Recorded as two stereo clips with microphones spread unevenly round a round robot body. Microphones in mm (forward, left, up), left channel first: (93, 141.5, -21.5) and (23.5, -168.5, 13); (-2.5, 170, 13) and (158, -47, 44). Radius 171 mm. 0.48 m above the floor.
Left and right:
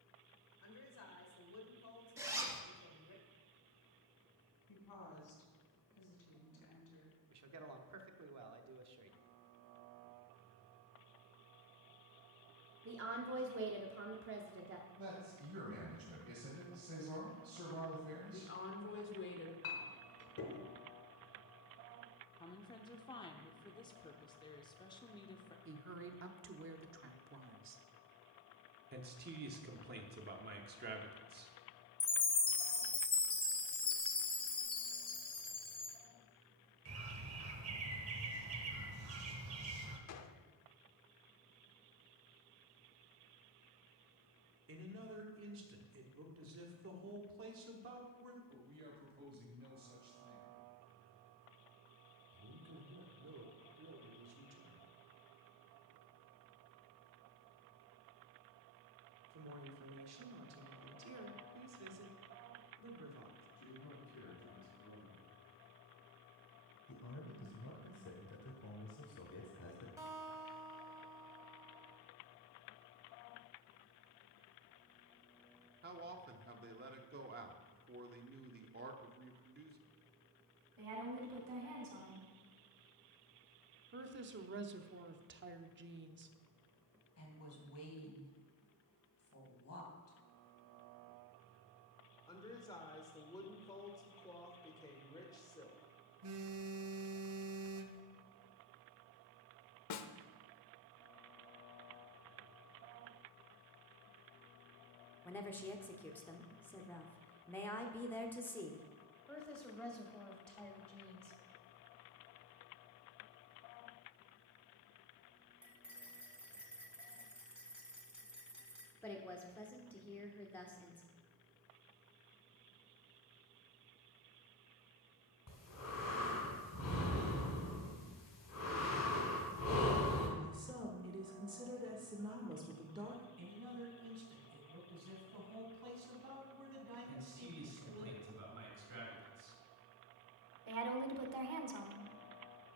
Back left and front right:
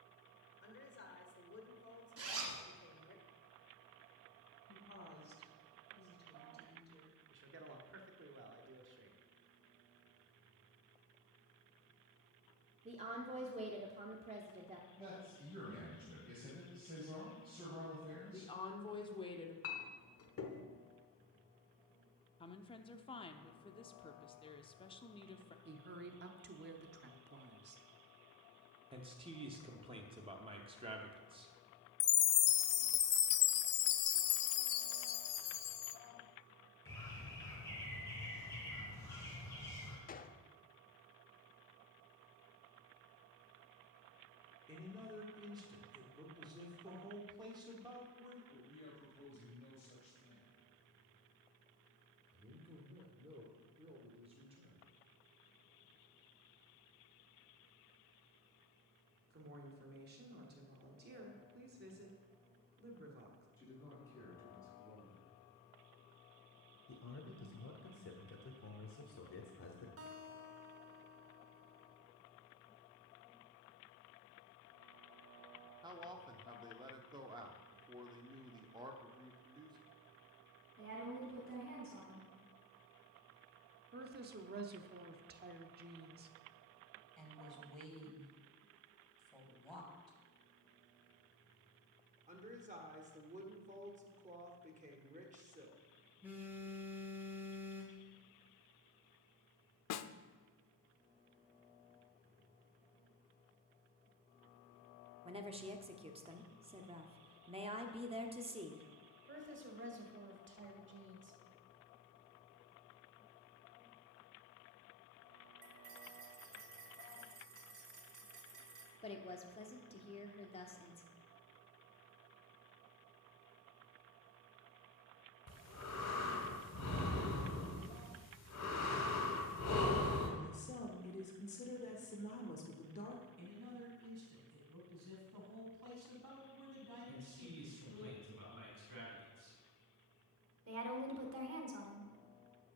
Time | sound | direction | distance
0.6 | a woman speaking | 90° left | 2.0 m
2.2 | a zipper | 20° right | 2 m
4.7 | a woman speaking | 75° left | 4 m
7.3 | a man speaking | 90° right | 1.0 m
12.8 | a woman speaking | 110° right | 0.8 m
15.0 | a man speaking | 130° right | 2.5 m
18.3 | a woman speaking | 70° left | 1.5 m
19.6 | a clink | 115° left | 1.1 m
22.4 | a woman speaking | 120° left | 0.7 m
25.6 | a woman speaking | 80° right | 0.8 m
28.9 | a man speaking | 110° right | 0.8 m
32.0 | a chime | 155° left | 0.7 m
36.9 | a bird | 155° right | 1.1 m
40.1 | a gunshot | 80° left | 0.6 m
44.7 | a man speaking | 130° right | 1.5 m
48.5 | a man speaking | 165° right | 2 m
52.3 | a man speaking | 125° right | 1.7 m
59.3 | a woman speaking | 100° right | 1.5 m
63.6 | a man speaking | 50° left | 5.5 m
66.9 | a man speaking | 110° left | 1.3 m
70.0 | a guitar | 20° right | 1.9 m
75.8 | a man speaking | 120° right | 0.7 m
80.8 | a woman speaking | 110° right | 3.5 m
83.9 | a woman speaking | 75° right | 0.7 m
87.2 | a woman speaking | 40° left | 3 m
92.3 | a woman speaking | 10° left | 1.8 m
96.2 | a phone buzzing | 140° right | 0.7 m
99.9 | a snare drum | 115° left | 0.6 m
105.2 | a woman speaking | 10° left | 1.1 m
109.3 | a woman speaking | 5° right | 2 m
115.6 | cutlery clinking | 15° right | 1.9 m
119.0 | a woman speaking | 145° left | 1.0 m
125.5 | breathing | 120° left | 2.5 m
130.4 | a woman speaking | straight behind | 1.0 m
133.4 | a man speaking | 80° right | 3.5 m
137.1 | a man speaking | 90° right | 5 m
140.7 | a woman speaking | 95° right | 1.3 m